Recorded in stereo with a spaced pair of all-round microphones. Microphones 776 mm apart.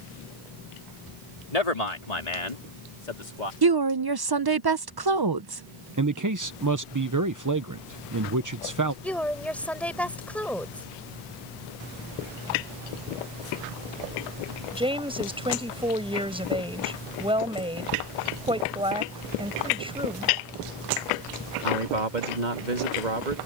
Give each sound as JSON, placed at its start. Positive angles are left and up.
{"t": 1.5, "sound": "a man speaking", "side_deg": 50}
{"t": 3.6, "sound": "a woman speaking", "side_deg": -30}
{"t": 6.0, "sound": "a man speaking", "side_deg": -25}
{"t": 9.0, "sound": "a woman speaking", "side_deg": 0}
{"t": 14.7, "sound": "a woman speaking", "side_deg": -5}
{"t": 21.6, "sound": "a man speaking", "side_deg": -70}